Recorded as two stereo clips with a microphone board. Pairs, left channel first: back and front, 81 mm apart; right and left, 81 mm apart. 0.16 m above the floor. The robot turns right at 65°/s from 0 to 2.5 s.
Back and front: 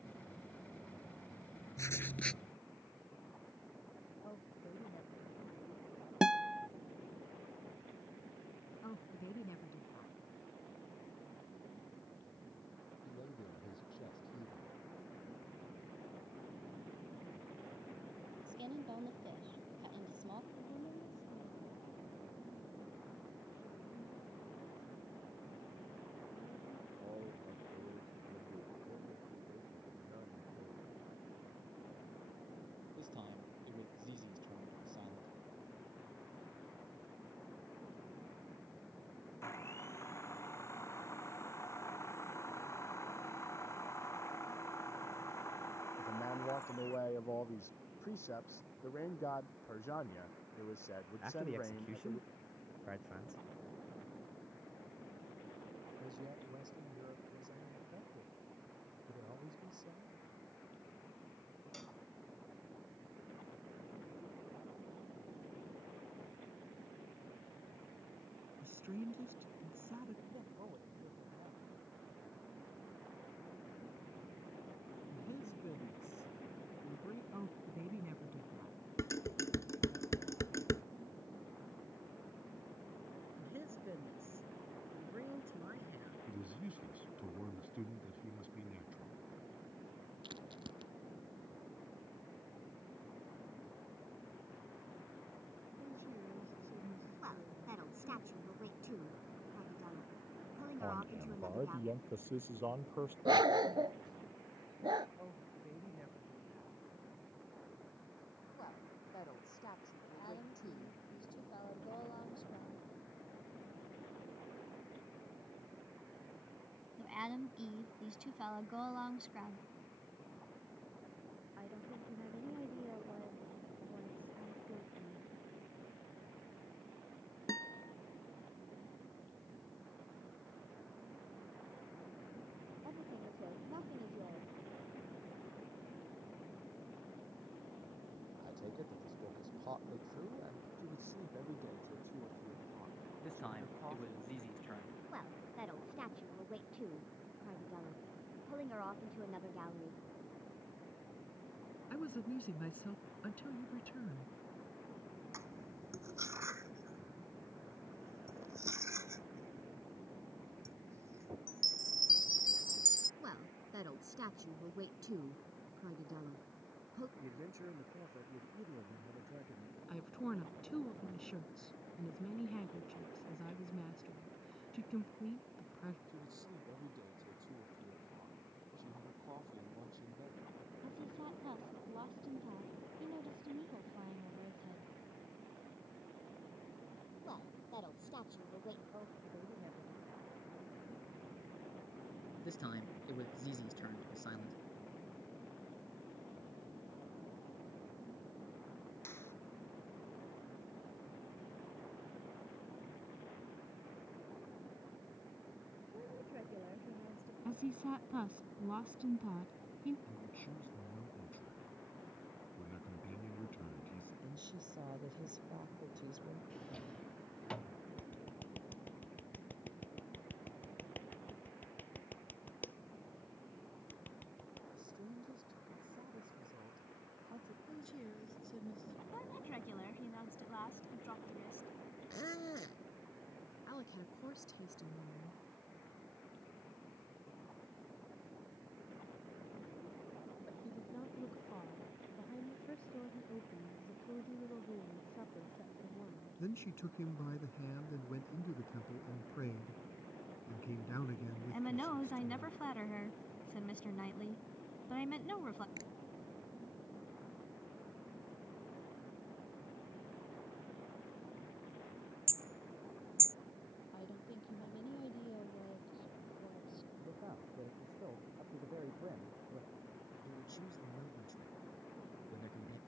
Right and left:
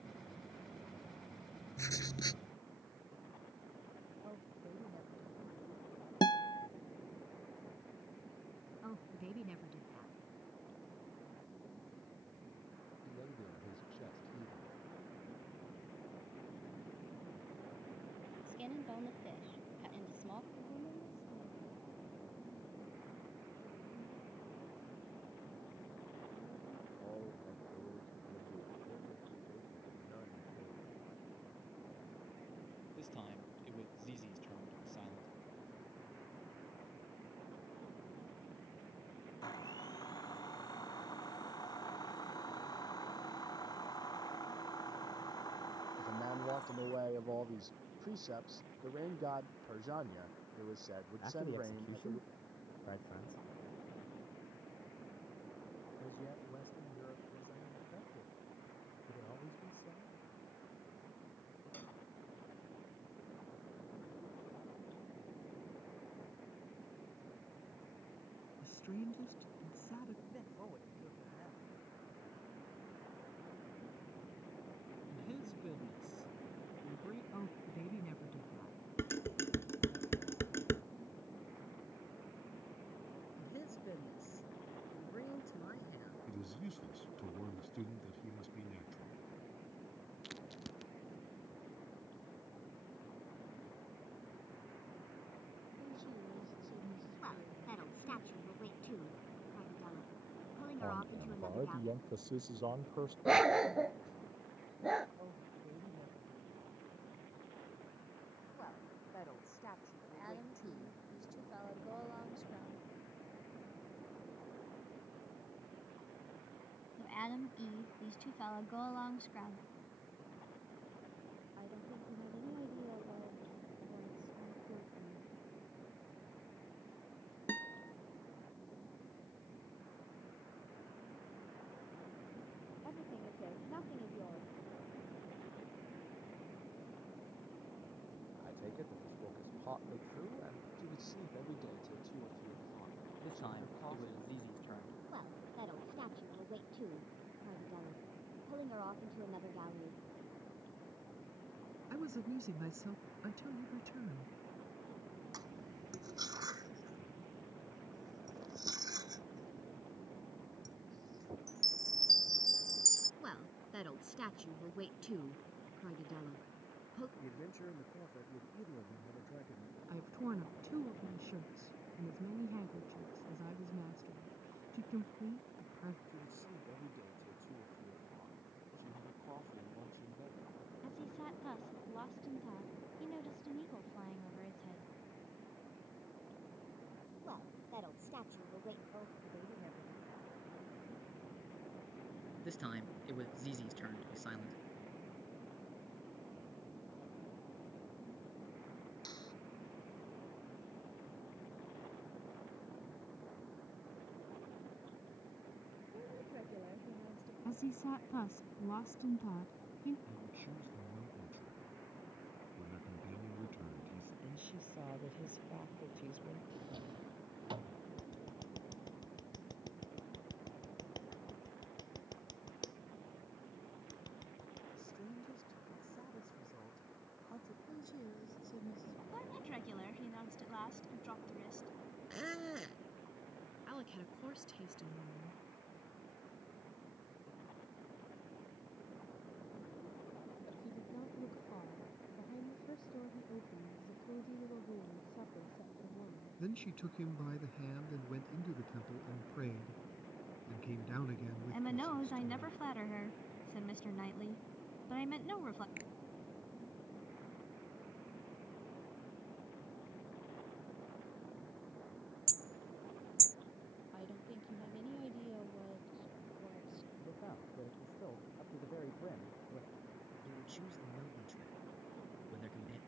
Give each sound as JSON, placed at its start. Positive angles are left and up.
{"t": 1.8, "sound": "writing", "azimuth_deg": -140}
{"t": 4.2, "sound": "a woman speaking", "azimuth_deg": 130}
{"t": 6.2, "sound": "a guitar", "azimuth_deg": -80}
{"t": 8.8, "sound": "a woman speaking", "azimuth_deg": 165}
{"t": 13.1, "sound": "a man speaking", "azimuth_deg": -170}
{"t": 18.5, "sound": "a woman speaking", "azimuth_deg": 15}
{"t": 20.5, "sound": "a woman speaking", "azimuth_deg": -145}
{"t": 27.0, "sound": "a man speaking", "azimuth_deg": -15}
{"t": 33.0, "sound": "a man speaking", "azimuth_deg": -5}
{"t": 39.4, "sound": "a blender", "azimuth_deg": -125}
{"t": 46.0, "sound": "a man speaking", "azimuth_deg": 125}
{"t": 51.2, "sound": "a man speaking", "azimuth_deg": -80}
{"t": 56.0, "sound": "a man speaking", "azimuth_deg": -25}
{"t": 61.7, "sound": "a cowbell", "azimuth_deg": -100}
{"t": 68.6, "sound": "a woman speaking", "azimuth_deg": -45}
{"t": 70.2, "sound": "a man speaking", "azimuth_deg": 0}
{"t": 75.1, "sound": "a man speaking", "azimuth_deg": 170}
{"t": 77.3, "sound": "a woman speaking", "azimuth_deg": -35}
{"t": 79.0, "sound": "dishes clattering", "azimuth_deg": -140}
{"t": 83.4, "sound": "a man speaking", "azimuth_deg": -50}
{"t": 86.3, "sound": "a man speaking", "azimuth_deg": 5}
{"t": 90.2, "sound": "a crack", "azimuth_deg": 0}
{"t": 95.8, "sound": "a woman speaking", "azimuth_deg": 60}
{"t": 97.2, "sound": "a woman speaking", "azimuth_deg": -35}
{"t": 100.8, "sound": "a man speaking", "azimuth_deg": 60}
{"t": 103.2, "sound": "a dog barking", "azimuth_deg": 5}
{"t": 105.2, "sound": "a woman speaking", "azimuth_deg": 80}
{"t": 108.5, "sound": "a woman speaking", "azimuth_deg": -150}
{"t": 110.0, "sound": "a woman speaking", "azimuth_deg": 170}
{"t": 117.0, "sound": "a woman speaking", "azimuth_deg": -60}
{"t": 121.6, "sound": "a woman speaking", "azimuth_deg": 65}
{"t": 127.5, "sound": "a guitar", "azimuth_deg": -150}
{"t": 132.8, "sound": "a woman speaking", "azimuth_deg": -20}
{"t": 138.4, "sound": "a man speaking", "azimuth_deg": 25}
{"t": 140.8, "sound": "a man speaking", "azimuth_deg": -60}
{"t": 143.2, "sound": "a man speaking", "azimuth_deg": -100}
{"t": 145.1, "sound": "a woman speaking", "azimuth_deg": 75}
{"t": 151.9, "sound": "a woman speaking", "azimuth_deg": 120}
{"t": 155.3, "sound": "cutlery clinking", "azimuth_deg": 55}
{"t": 161.5, "sound": "a chime", "azimuth_deg": -175}
{"t": 163.2, "sound": "a woman speaking", "azimuth_deg": 10}
{"t": 167.2, "sound": "a man speaking", "azimuth_deg": -40}
{"t": 169.9, "sound": "a woman speaking", "azimuth_deg": 100}
{"t": 176.1, "sound": "a man speaking", "azimuth_deg": 35}
{"t": 180.8, "sound": "a woman speaking", "azimuth_deg": -5}
{"t": 187.2, "sound": "a woman speaking", "azimuth_deg": 145}
{"t": 188.9, "sound": "a woman speaking", "azimuth_deg": 40}
{"t": 192.4, "sound": "a man speaking", "azimuth_deg": 180}
{"t": 199.1, "sound": "a finger snap", "azimuth_deg": -120}
{"t": 205.9, "sound": "a woman speaking", "azimuth_deg": 50}
{"t": 207.4, "sound": "a woman speaking", "azimuth_deg": -60}
{"t": 210.1, "sound": "a man speaking", "azimuth_deg": 130}
{"t": 214.2, "sound": "a woman speaking", "azimuth_deg": 15}
{"t": 216.5, "sound": "a drawer", "azimuth_deg": 100}
{"t": 218.0, "sound": "a clap", "azimuth_deg": -115}
{"t": 224.7, "sound": "a woman speaking", "azimuth_deg": -10}
{"t": 227.7, "sound": "a woman speaking", "azimuth_deg": -100}
{"t": 229.1, "sound": "a woman speaking", "azimuth_deg": -155}
{"t": 232.1, "sound": "a squeak", "azimuth_deg": 170}
{"t": 233.7, "sound": "a woman speaking", "azimuth_deg": 170}
{"t": 240.5, "sound": "a woman speaking", "azimuth_deg": -105}
{"t": 246.4, "sound": "a man speaking", "azimuth_deg": -160}
{"t": 251.5, "sound": "a woman speaking", "azimuth_deg": -135}
{"t": 255.8, "sound": "a finger snap", "azimuth_deg": 20}
{"t": 262.3, "sound": "hammering", "azimuth_deg": 55}
{"t": 263.9, "sound": "a woman speaking", "azimuth_deg": 170}
{"t": 267.0, "sound": "a man speaking", "azimuth_deg": -40}
{"t": 270.2, "sound": "a man speaking", "azimuth_deg": 175}